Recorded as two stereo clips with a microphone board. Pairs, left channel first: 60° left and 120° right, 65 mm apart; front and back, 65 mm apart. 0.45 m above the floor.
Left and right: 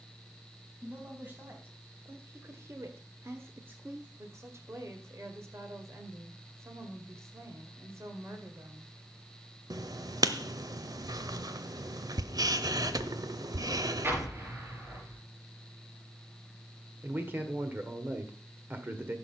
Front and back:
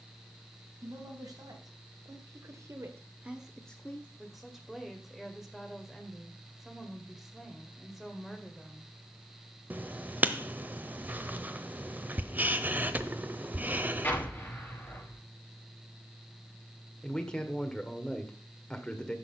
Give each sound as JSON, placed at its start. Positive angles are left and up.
{"t": 0.8, "sound": "a woman speaking", "azimuth_deg": 180, "distance_m": 3.5}
{"t": 4.2, "sound": "a woman speaking", "azimuth_deg": -95, "distance_m": 1.9}
{"t": 9.7, "sound": "writing", "azimuth_deg": -115, "distance_m": 0.8}
{"t": 14.0, "sound": "an explosion", "azimuth_deg": -65, "distance_m": 5.0}
{"t": 17.0, "sound": "a man speaking", "azimuth_deg": -75, "distance_m": 1.5}